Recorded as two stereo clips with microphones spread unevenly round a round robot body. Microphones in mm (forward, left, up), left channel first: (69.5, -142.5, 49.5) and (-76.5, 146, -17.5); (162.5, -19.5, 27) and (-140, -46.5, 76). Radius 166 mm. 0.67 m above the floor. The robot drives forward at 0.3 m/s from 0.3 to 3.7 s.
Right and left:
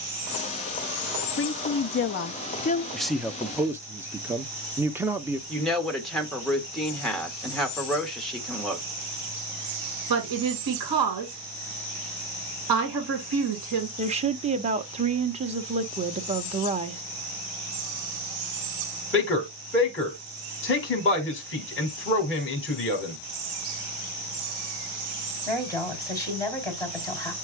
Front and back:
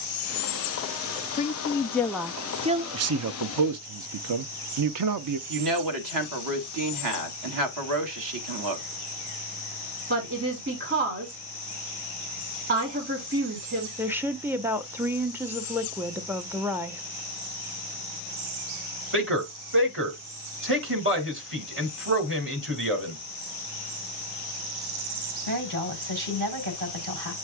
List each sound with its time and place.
1.4 s a woman speaking: 25° right, 0.6 m; by 2.8 s 130° right, 0.6 m
2.9 s a man speaking: 170° right, 0.6 m; by 5.4 s 175° right, 0.7 m
5.5 s a woman speaking: 160° right, 1.8 m
10.1 s a woman speaking: 130° left, 2.5 m
14.0 s a woman speaking: 90° left, 0.8 m
19.1 s a man speaking: 120° right, 2 m
25.5 s a woman speaking: 145° right, 4 m